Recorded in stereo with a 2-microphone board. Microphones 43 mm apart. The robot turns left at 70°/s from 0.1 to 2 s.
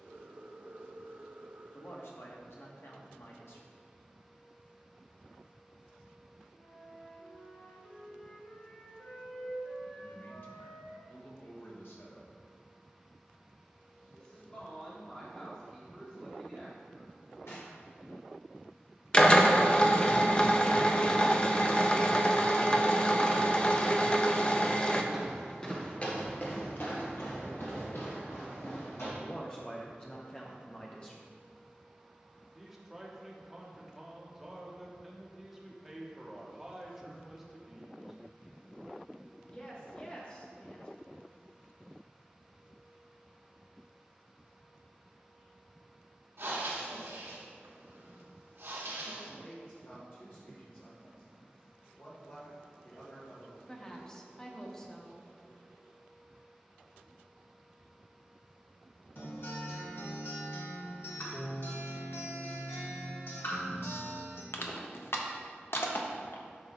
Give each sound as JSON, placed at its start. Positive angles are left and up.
{"t": 1.7, "sound": "a man speaking", "side_deg": 55, "distance_m": 1.2}
{"t": 6.5, "sound": "a flute", "side_deg": 35, "distance_m": 2.5}
{"t": 9.9, "sound": "a man speaking", "side_deg": 60, "distance_m": 1.3}
{"t": 14.1, "sound": "a woman speaking", "side_deg": 25, "distance_m": 2.0}
{"t": 17.5, "sound": "knocking", "side_deg": 75, "distance_m": 1.7}
{"t": 19.1, "sound": "a drill", "side_deg": 25, "distance_m": 0.5}
{"t": 25.1, "sound": "footsteps", "side_deg": 0, "distance_m": 1.2}
{"t": 29.2, "sound": "a man speaking", "side_deg": 20, "distance_m": 0.6}
{"t": 32.5, "sound": "a man speaking", "side_deg": -5, "distance_m": 1.1}
{"t": 39.5, "sound": "a woman speaking", "side_deg": 25, "distance_m": 1.3}
{"t": 46.4, "sound": "breathing", "side_deg": -70, "distance_m": 2.5}
{"t": 49.4, "sound": "a man speaking", "side_deg": 60, "distance_m": 1.7}
{"t": 53.7, "sound": "a woman speaking", "side_deg": 15, "distance_m": 1.0}
{"t": 59.1, "sound": "a guitar", "side_deg": 60, "distance_m": 1.2}
{"t": 64.5, "sound": "crushing", "side_deg": 70, "distance_m": 0.6}